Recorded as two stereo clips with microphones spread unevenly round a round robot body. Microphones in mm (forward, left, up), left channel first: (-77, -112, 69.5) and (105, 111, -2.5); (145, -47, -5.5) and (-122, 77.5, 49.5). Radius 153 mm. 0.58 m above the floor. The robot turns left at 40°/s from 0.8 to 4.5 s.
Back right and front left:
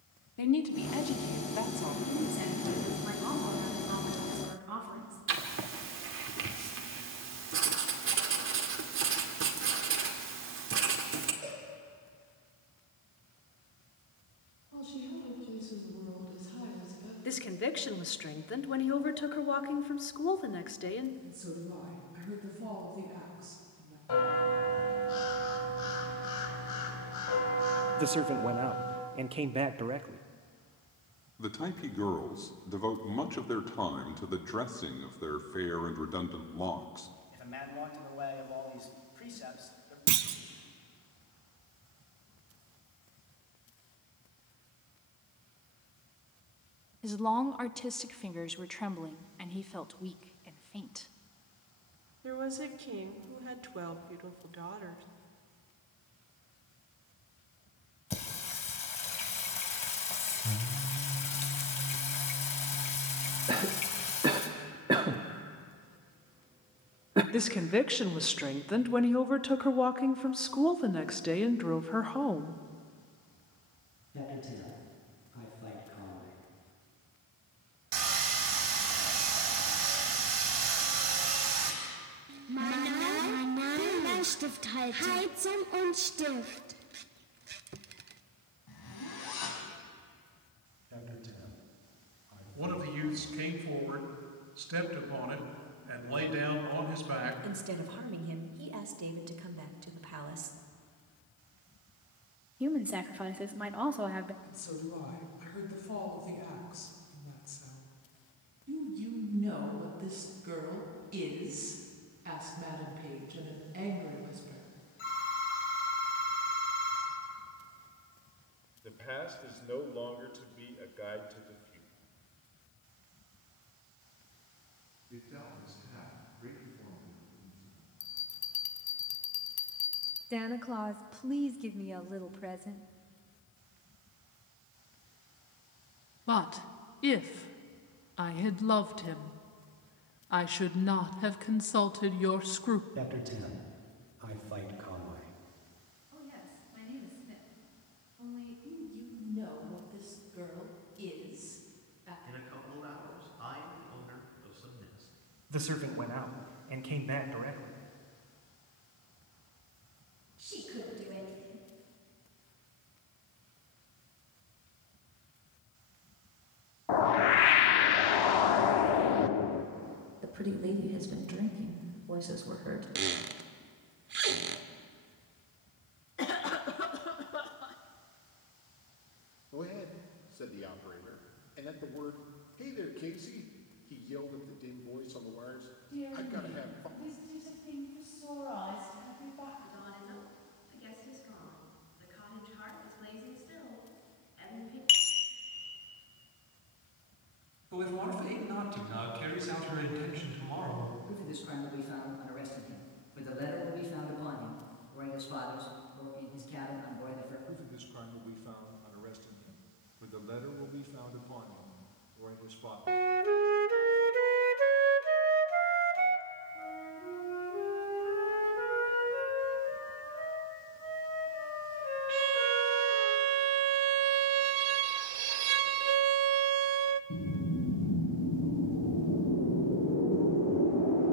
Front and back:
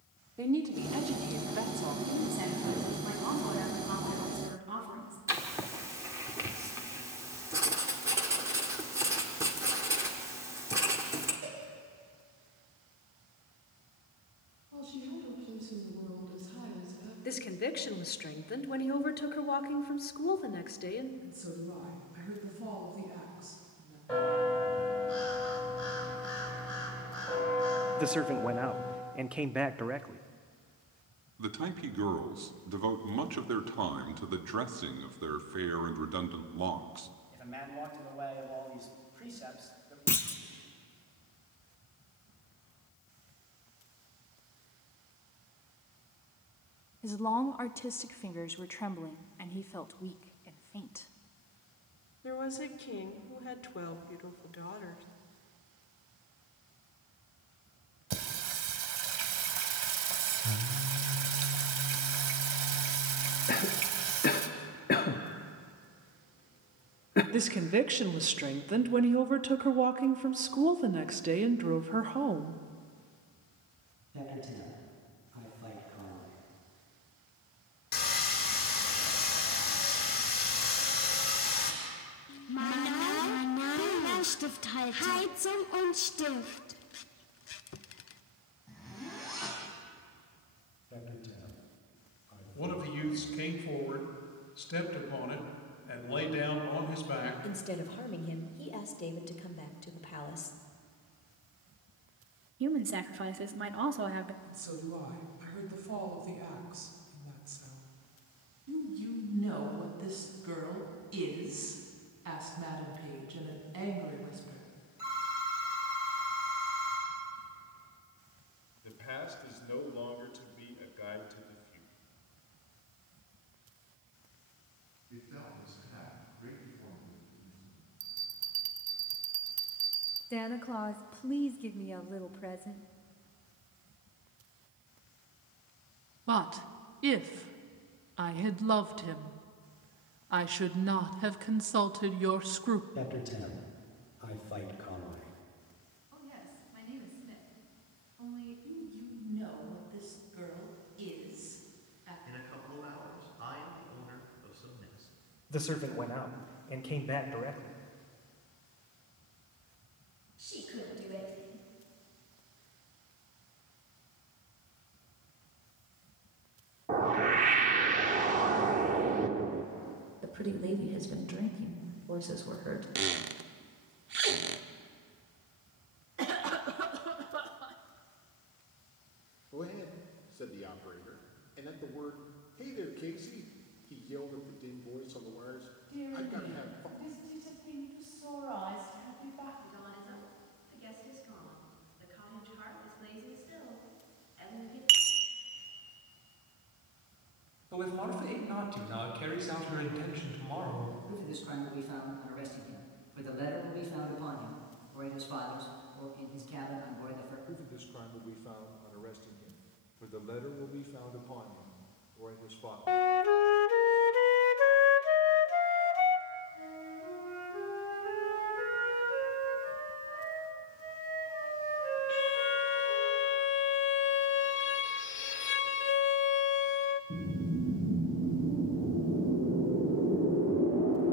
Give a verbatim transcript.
They need to be educated, that's all. While she held her place in the world as high as ever. This conviction was strengthened when he overtook her walking from school the next day and... And so do I. I heard the fall of the axe. The servant went out and came back directly. The Tyche girls devote much of their time to the dressing of their fair and redundant locks. If a man walked in the way of all these precepts... His long, artistic fingers were trembling, and he felt weak and faint. There was a king who had twelve beautiful daughters. This conviction was strengthened when he overtook her walking from school the next day and drove her home. Chapter ten. I Fight Conway. Mein Name ist Stifthalter. Heizung und Stift. Chapter ten. One of the youths came forward, stepped upon it, and lay down on his back. Instead of harming him, he asked David to come back to the palace. Human sacrifices might also have done. So do I. I heard the fall of the axe in that cell. Do you know what this girl is? Asked Madam Page in an angry whisper. The past is no longer to be a guide to the future. It doubtless had great informative. Santa Claus, please give me a little present. But if I had loved him, I should not have consulted your scruples. Chapter ten. I Fight Conway. Oh yes, my name is Smith. Only do you know what this girl is? In a couple of hours, I am the owner of some nests. The servant went out and came back directly. She couldn't do anything. The pretty lady has been drinking. Voices were heard. Go ahead, said the operator. And at the word, hey there, Casey, he yelled at the dim voice on the wires. Dear I've got to have fun. This is a thing for sore eyes. I'll be back. Dawn is up. The guest is gone. The cottage hearth is blazing still. And the But if Martha Ignatova carries out her intention tomorrow, proof of this crime will be found on arresting him, for the letter will be found upon him, or in his father's, or in his cabin on board the first. Proof of this crime will be found on arresting him, for the letter will be found upon him, or in his father.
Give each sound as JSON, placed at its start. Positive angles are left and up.
{"t": 0.4, "sound": "a woman speaking", "azimuth_deg": -120, "distance_m": 1.7}
{"t": 2.0, "sound": "a woman speaking", "azimuth_deg": -175, "distance_m": 5.0}
{"t": 5.3, "sound": "writing", "azimuth_deg": 70, "distance_m": 1.9}
{"t": 11.4, "sound": "a cowbell", "azimuth_deg": 115, "distance_m": 6.5}
{"t": 14.7, "sound": "a woman speaking", "azimuth_deg": -165, "distance_m": 3.5}
{"t": 17.2, "sound": "a woman speaking", "azimuth_deg": -75, "distance_m": 1.2}
{"t": 21.2, "sound": "a woman speaking", "azimuth_deg": 110, "distance_m": 6.5}
{"t": 24.1, "sound": "a bell", "azimuth_deg": -115, "distance_m": 4.0}
{"t": 28.0, "sound": "a man speaking", "azimuth_deg": 55, "distance_m": 0.6}
{"t": 31.4, "sound": "a man speaking", "azimuth_deg": 140, "distance_m": 1.3}
{"t": 37.3, "sound": "a man speaking", "azimuth_deg": -120, "distance_m": 4.0}
{"t": 40.1, "sound": "a clunk", "azimuth_deg": 60, "distance_m": 1.0}
{"t": 47.0, "sound": "a woman speaking", "azimuth_deg": 0, "distance_m": 0.6}
{"t": 52.2, "sound": "a woman speaking", "azimuth_deg": 15, "distance_m": 1.5}
{"t": 58.1, "sound": "singing", "azimuth_deg": 160, "distance_m": 1.4}
{"t": 63.5, "sound": "a cough", "azimuth_deg": 0, "distance_m": 0.8}
{"t": 67.3, "sound": "a woman speaking", "azimuth_deg": 105, "distance_m": 0.9}
{"t": 74.1, "sound": "a man speaking", "azimuth_deg": 175, "distance_m": 6.0}
{"t": 77.9, "sound": "sawing", "azimuth_deg": 35, "distance_m": 4.0}
{"t": 82.3, "sound": "a cupboard door", "azimuth_deg": 5, "distance_m": 0.6}
{"t": 88.7, "sound": "a zipper", "azimuth_deg": -115, "distance_m": 5.0}
{"t": 90.9, "sound": "a man speaking", "azimuth_deg": 45, "distance_m": 4.0}
{"t": 92.5, "sound": "a man speaking", "azimuth_deg": 25, "distance_m": 4.0}
{"t": 97.4, "sound": "a woman speaking", "azimuth_deg": 35, "distance_m": 2.5}
{"t": 102.6, "sound": "a woman speaking", "azimuth_deg": 115, "distance_m": 1.1}
{"t": 104.4, "sound": "a woman speaking", "azimuth_deg": -170, "distance_m": 4.0}
{"t": 108.7, "sound": "a woman speaking", "azimuth_deg": 110, "distance_m": 6.0}
{"t": 115.0, "sound": "a phone ringing", "azimuth_deg": -175, "distance_m": 10.0}
{"t": 118.8, "sound": "a man speaking", "azimuth_deg": -35, "distance_m": 1.8}
{"t": 125.1, "sound": "a man speaking", "azimuth_deg": 130, "distance_m": 8.5}
{"t": 128.0, "sound": "a bell", "azimuth_deg": -170, "distance_m": 1.0}
{"t": 130.3, "sound": "a woman speaking", "azimuth_deg": 15, "distance_m": 0.9}
{"t": 136.3, "sound": "a woman speaking", "azimuth_deg": -175, "distance_m": 0.8}
{"t": 142.9, "sound": "a man speaking", "azimuth_deg": 25, "distance_m": 3.0}
{"t": 146.1, "sound": "a woman speaking", "azimuth_deg": 120, "distance_m": 6.0}
{"t": 148.6, "sound": "a woman speaking", "azimuth_deg": 130, "distance_m": 7.0}
{"t": 152.2, "sound": "a man speaking", "azimuth_deg": 100, "distance_m": 6.5}
{"t": 155.5, "sound": "a man speaking", "azimuth_deg": 50, "distance_m": 2.5}
{"t": 160.4, "sound": "a woman speaking", "azimuth_deg": 100, "distance_m": 6.5}
{"t": 166.9, "sound": "a whoosh", "azimuth_deg": -135, "distance_m": 0.8}
{"t": 170.2, "sound": "a woman speaking", "azimuth_deg": 100, "distance_m": 3.0}
{"t": 172.9, "sound": "a squeak", "azimuth_deg": 100, "distance_m": 0.9}
{"t": 176.2, "sound": "a cough", "azimuth_deg": 180, "distance_m": 0.7}
{"t": 179.5, "sound": "a man speaking", "azimuth_deg": -90, "distance_m": 1.7}
{"t": 185.9, "sound": "a woman speaking", "azimuth_deg": 155, "distance_m": 3.0}
{"t": 189.6, "sound": "a woman speaking", "azimuth_deg": -175, "distance_m": 9.5}
{"t": 194.9, "sound": "a chime", "azimuth_deg": 155, "distance_m": 0.9}
{"t": 197.7, "sound": "a man speaking", "azimuth_deg": 75, "distance_m": 4.5}
{"t": 201.1, "sound": "a man speaking", "azimuth_deg": 175, "distance_m": 7.0}
{"t": 207.5, "sound": "a man speaking", "azimuth_deg": 50, "distance_m": 2.0}
{"t": 212.9, "sound": "a flute", "azimuth_deg": -10, "distance_m": 0.8}
{"t": 216.6, "sound": "a flute", "azimuth_deg": 155, "distance_m": 8.0}
{"t": 222.1, "sound": "a violin", "azimuth_deg": 30, "distance_m": 0.7}
{"t": 227.1, "sound": "a whoosh", "azimuth_deg": -155, "distance_m": 5.5}